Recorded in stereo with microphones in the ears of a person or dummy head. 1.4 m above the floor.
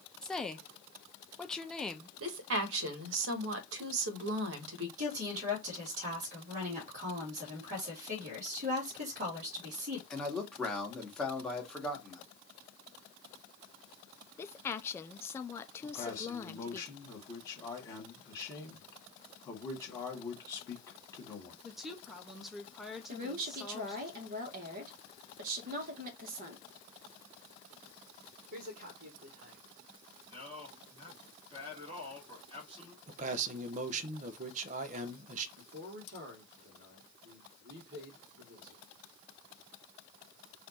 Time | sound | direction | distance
0.2 | a woman speaking | centre (ahead or behind) | 0.7 m
2.2 | a woman speaking | 80° right | 1.3 m
5.0 | a woman speaking | 45° right (ahead or behind) | 2 m
10.1 | a man speaking | 5° left (ahead or behind) | 1.3 m
14.4 | a woman speaking | 15° left (ahead or behind) | 0.5 m
15.8 | a man speaking | 15° left (ahead or behind) | 1.7 m
21.6 | a woman speaking | 5° right (ahead or behind) | 0.7 m
23.1 | a woman speaking | 50° right (ahead or behind) | 1.7 m
28.5 | a man speaking | 50° right (ahead or behind) | 1.0 m
30.3 | a man speaking | 35° right (ahead or behind) | 1.9 m
33.1 | a man speaking | 45° right (ahead or behind) | 0.7 m
35.6 | a man speaking | 65° right (ahead or behind) | 2.5 m